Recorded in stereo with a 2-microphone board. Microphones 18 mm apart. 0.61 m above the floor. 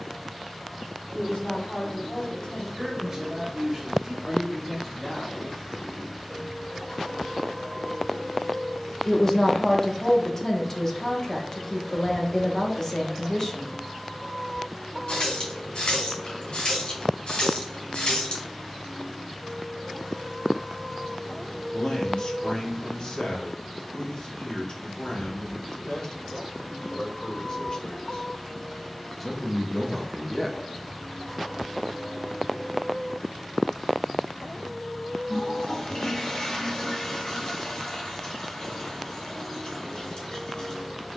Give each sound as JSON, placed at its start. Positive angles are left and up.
{"t": 1.1, "sound": "a woman speaking", "side_deg": 55, "distance_m": 1.3}
{"t": 2.7, "sound": "a man speaking", "side_deg": -30, "distance_m": 1.4}
{"t": 4.2, "sound": "a man speaking", "side_deg": 5, "distance_m": 0.8}
{"t": 9.1, "sound": "a woman speaking", "side_deg": 25, "distance_m": 0.8}
{"t": 15.1, "sound": "a running tap", "side_deg": 70, "distance_m": 1.8}
{"t": 21.7, "sound": "a man speaking", "side_deg": 50, "distance_m": 1.4}
{"t": 25.6, "sound": "a man speaking", "side_deg": 45, "distance_m": 1.3}
{"t": 29.2, "sound": "a man speaking", "side_deg": 5, "distance_m": 0.6}
{"t": 35.3, "sound": "a toilet flushing", "side_deg": 40, "distance_m": 1.5}